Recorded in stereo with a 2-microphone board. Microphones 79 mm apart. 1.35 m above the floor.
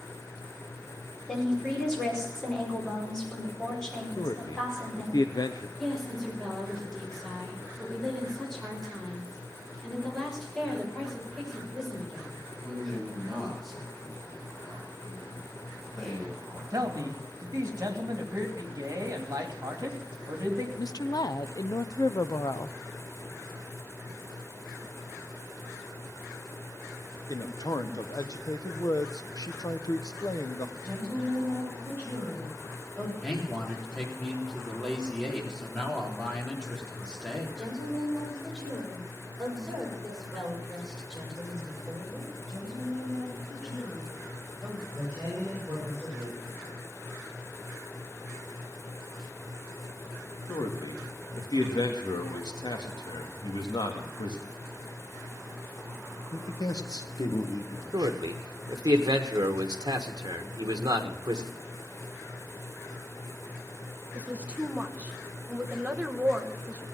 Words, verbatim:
Then he freed his wrists and ankle bones from the four chains Lord, that fastened him. The adventure. Yes, Mister Bell, with a deep sigh, but we live in such hard times. And at the last fair, the price of pigs has risen again. We live not. Tell me, did these gentlemen appear to be gay and light-hearted, or did they... Mister Ladd in North Riverboro. In a torrent of agitated words, she tried to explain the... Hank wanted to take me into the Lazy Eight, so now I'll buy an interest and stay. Gentlemen of the children, observe this well-dressed gentleman before you. Gentlemen of the children, observe Surely, if the adventurer was taciturn, he was not in prison. If the guests didn't eat. Assuredly, if the adventurer was taciturn, he was not in prison. It was too much, and with another roar,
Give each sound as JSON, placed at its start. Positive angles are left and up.
{"t": 1.3, "sound": "a woman speaking", "side_deg": 10, "distance_m": 5.0}
{"t": 4.2, "sound": "a man speaking", "side_deg": 60, "distance_m": 0.7}
{"t": 5.8, "sound": "a woman speaking", "side_deg": 5, "distance_m": 5.5}
{"t": 12.6, "sound": "a man speaking", "side_deg": 0, "distance_m": 7.5}
{"t": 16.7, "sound": "a man speaking", "side_deg": -45, "distance_m": 3.0}
{"t": 20.8, "sound": "a woman speaking", "side_deg": 60, "distance_m": 0.7}
{"t": 27.3, "sound": "a man speaking", "side_deg": 55, "distance_m": 1.0}
{"t": 30.8, "sound": "a woman speaking", "side_deg": 20, "distance_m": 7.0}
{"t": 33.2, "sound": "a man speaking", "side_deg": 10, "distance_m": 4.0}
{"t": 37.6, "sound": "a woman speaking", "side_deg": -5, "distance_m": 6.0}
{"t": 42.5, "sound": "a woman speaking", "side_deg": 0, "distance_m": 9.5}
{"t": 45.0, "sound": "a man speaking", "side_deg": -20, "distance_m": 7.0}
{"t": 50.5, "sound": "a man speaking", "side_deg": 75, "distance_m": 2.0}
{"t": 56.3, "sound": "a man speaking", "side_deg": 55, "distance_m": 1.5}
{"t": 57.9, "sound": "a man speaking", "side_deg": -60, "distance_m": 1.5}
{"t": 64.2, "sound": "a woman speaking", "side_deg": -20, "distance_m": 1.4}